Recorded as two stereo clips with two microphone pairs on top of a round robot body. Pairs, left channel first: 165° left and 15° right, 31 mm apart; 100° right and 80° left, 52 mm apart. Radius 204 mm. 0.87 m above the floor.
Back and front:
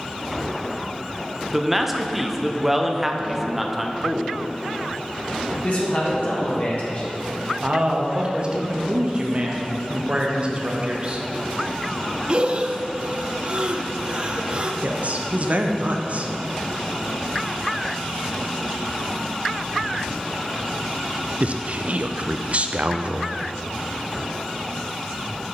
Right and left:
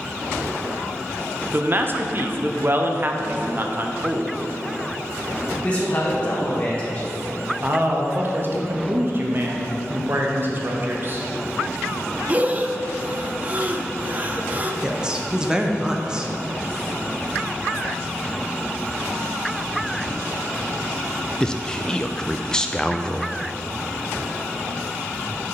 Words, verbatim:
The masterpiece lived well and happily from that time forward. This will have a double advantage. Ah, what has composed you, man? Inquired Missus Rogers. Yes, he's very nice. Isn't he a Greek scoundrel?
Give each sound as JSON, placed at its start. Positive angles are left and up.
{"t": 1.5, "sound": "a man speaking", "azimuth_deg": 65, "distance_m": 1.0}
{"t": 5.6, "sound": "a man speaking", "azimuth_deg": -170, "distance_m": 1.9}
{"t": 7.6, "sound": "a man speaking", "azimuth_deg": 35, "distance_m": 1.4}
{"t": 12.3, "sound": "breathing", "azimuth_deg": 30, "distance_m": 0.8}
{"t": 14.8, "sound": "a woman speaking", "azimuth_deg": 5, "distance_m": 1.1}
{"t": 21.4, "sound": "a man speaking", "azimuth_deg": -25, "distance_m": 0.5}